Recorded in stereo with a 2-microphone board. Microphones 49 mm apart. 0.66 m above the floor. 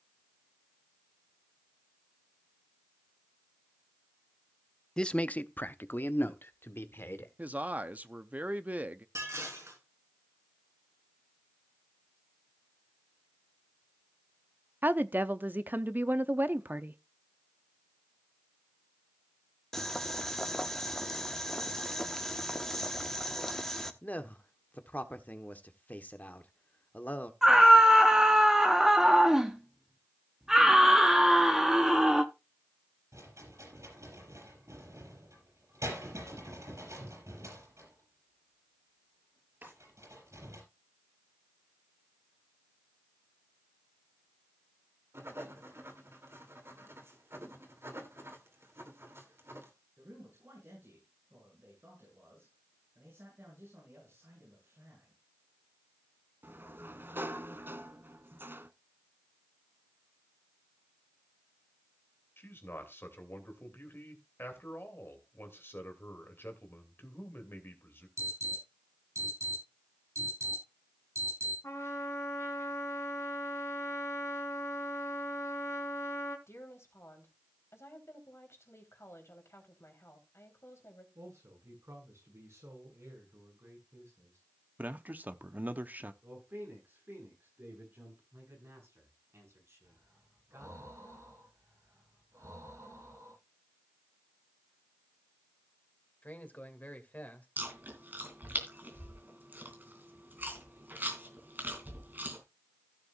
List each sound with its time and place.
5.0 s a man speaking: 15° left (ahead or behind), 0.5 m; by 7.3 s 55° left (ahead or behind), 1.6 m
7.4 s a man speaking: 35° right (ahead or behind), 0.7 m
9.2 s dishes clattering: 70° right (ahead or behind), 6 m
14.8 s a woman speaking: 45° right (ahead or behind), 0.7 m
19.7 s boiling: 10° left (ahead or behind), 1.3 m
24.0 s a man speaking: 35° left (ahead or behind), 1.3 m
27.4 s a scream: 10° right (ahead or behind), 0.9 m
33.1 s a rattle: 85° right, 6 m
39.6 s a drawer: 40° right (ahead or behind), 7.5 m
45.1 s writing: 60° right (ahead or behind), 2.5 m
50.0 s a man speaking: 50° right (ahead or behind), 8 m
56.4 s a sliding door: 45° right (ahead or behind), 0.9 m
62.4 s a man speaking: 50° left (ahead or behind), 3 m
68.2 s an alarm: 75° right (ahead or behind), 9.5 m
71.6 s a trumpet: 65° left (ahead or behind), 3.5 m
76.5 s a woman speaking: 65° left (ahead or behind), 3.5 m
81.2 s a man speaking: 70° right (ahead or behind), 6 m
84.8 s a man speaking: 40° right (ahead or behind), 0.9 m
86.2 s a man speaking: 45° right (ahead or behind), 9.5 m
88.3 s a man speaking: 65° right (ahead or behind), 9 m
89.8 s breathing: 80° right, 8 m
96.2 s a man speaking: 35° left (ahead or behind), 2.5 m
97.6 s chewing: 40° right (ahead or behind), 3 m